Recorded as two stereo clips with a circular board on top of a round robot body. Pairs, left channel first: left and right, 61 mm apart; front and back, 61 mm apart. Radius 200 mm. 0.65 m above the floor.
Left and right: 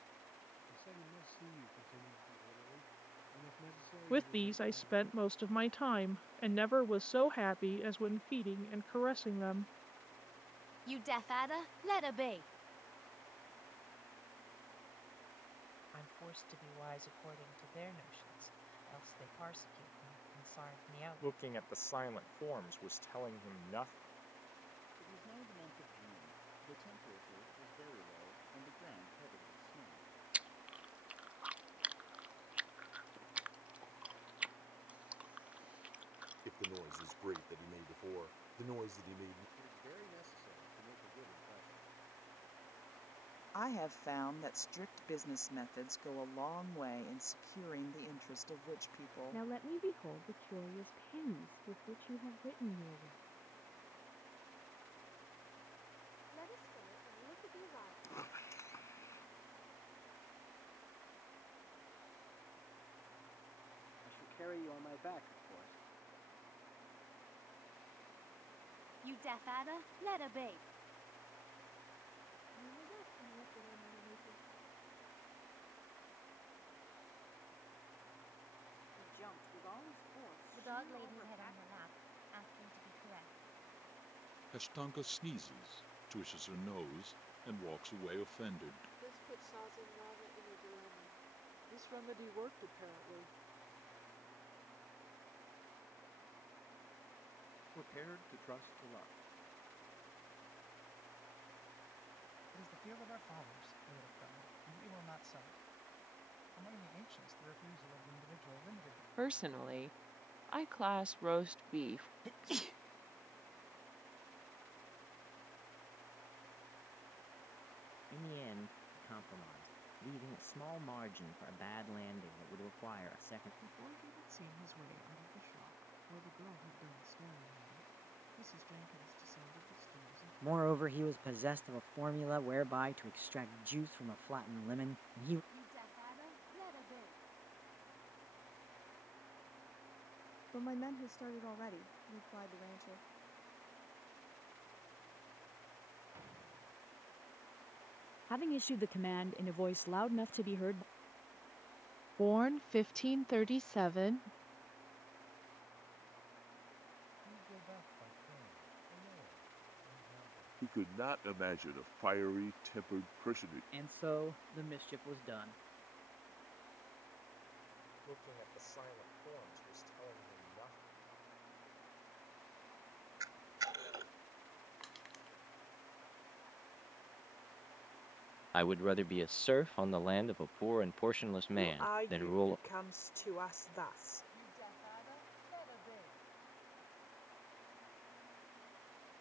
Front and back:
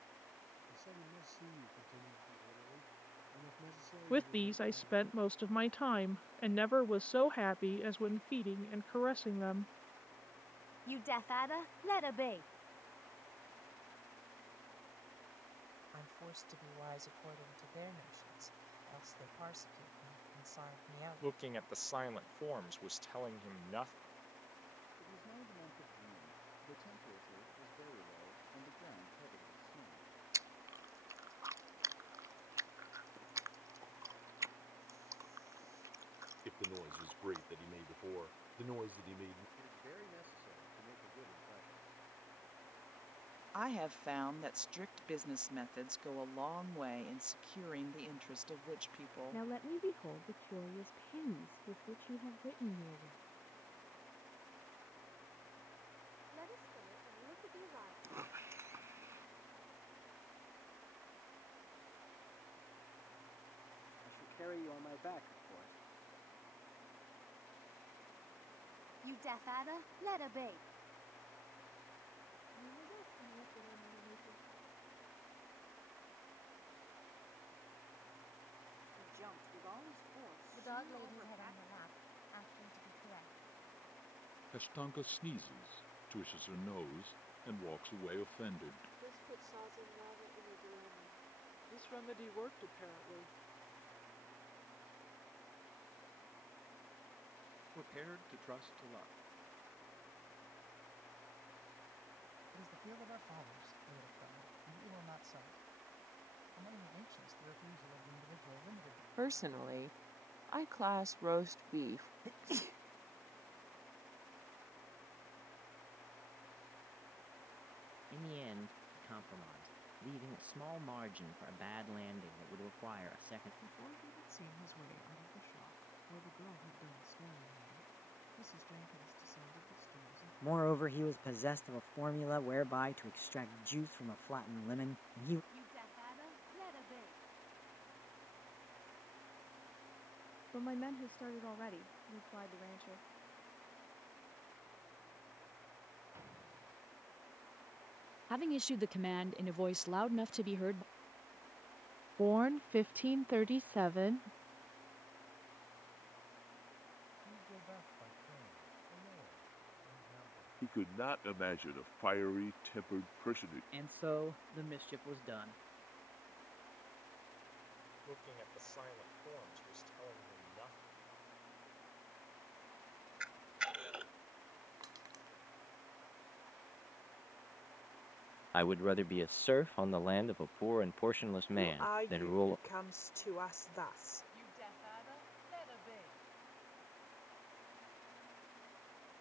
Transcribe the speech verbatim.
With these I spent most of my time, and never was so happy as when feeding and caressing them. You deaf adder, let her be. I'm forced to be wise according to their notions, else they parsecute me and starve me out. Looking at the silent forms was telling him nothing. It was now the month of June. The temperature was very low, and the ground covered with snow. If the noise is great that he made before, the noise that he made... It is very necessary to make a good impression. I have found that strict business methods go a long way in securing the interest of rich people. Now let me behold the curious pens with which you have written your work. Let us fill it and look at the arrival. I shall carry you on my back, of course. You deaf adder, let her be. I am adept in electrical modulation. He jumped with all his force. The dog laid his head on her lap, asking to be caressed. Kashtanka sneezes, twishes her nose, and walks away offended. This put Tzadkin rather in a dilemma. This remedy worked, apparently. Prepared to trust to luck. It is the field of our fathers, they would have cried, and we will not sow it. Among the ancients, the refusal of the individual limited the... Personally, I class roast beef. In the end, he compromised, leaving a small margin for a bad landing that would require a second. Before he had seen his way out of the shop, or the girl had done staring him, Missus Jenkins descended the stairs and... Moreover, he was possessed of a formula whereby to extract juice from a flattened lemon, and he... You deaf adder, let her be. But my men have started already, replied the rancher. Having issued the command in a voice loud enough to be heard, born fifteen thirty-seven. He could not imagine a fiery tempered personage. And so the mischief was done. Looking at the silent forms was telling him nothing. I would rather be a serf on the land of a poor and portionless man than rule. Who comes to us thus? You deaf adder, let her be.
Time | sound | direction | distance
0.7 | a man speaking | 160° left | ?
4.1 | a woman speaking | 40° left | ?
10.9 | a woman speaking | 5° left | ?
15.9 | a woman speaking | 160° left | ?
21.2 | a man speaking | 95° left | ?
25.0 | a man speaking | 5° right | ?
30.3 | chewing | 155° right | ?
36.5 | a man speaking | 120° right | ?
39.6 | a man speaking | 120° right | ?
43.5 | a woman speaking | 110° left | ?
49.3 | a woman speaking | 45° left | ?
56.3 | a woman speaking | 130° left | ?
58.0 | a squeak | 135° left | ?
64.0 | a man speaking | 40° left | ?
69.0 | a woman speaking | 145° right | ?
72.5 | a woman speaking | 15° left | ?
79.0 | a woman speaking | 140° left | ?
80.5 | a woman speaking | 35° right | ?
84.5 | a man speaking | 10° left | ?
89.0 | a woman speaking | straight behind | ?
91.7 | a woman speaking | 70° right | ?
97.8 | a man speaking | 115° left | ?
102.5 | a man speaking | 175° left | ?
109.2 | a woman speaking | 160° right | ?
112.2 | a sneeze | 170° right | ?
118.1 | a man speaking | 120° left | ?
123.6 | a woman speaking | 45° right | ?
130.4 | a man speaking | 40° right | ?
135.5 | a woman speaking | 115° right | ?
140.5 | a woman speaking | 65° left | ?
146.2 | a gunshot | 135° right | ?
148.3 | a woman speaking | 105° left | ?
152.2 | a woman speaking | 160° left | ?
157.2 | a man speaking | 100° right | ?
160.6 | a man speaking | 50° right | ?
163.7 | a man speaking | 135° right | ?
168.1 | a man speaking | 80° left | ?
173.2 | a camera shutter | 105° right | ?
174.8 | crushing | straight behind | ?
178.5 | a man speaking | 30° left | ?
181.6 | a woman speaking | 45° left | ?
184.3 | a woman speaking | 80° left | ?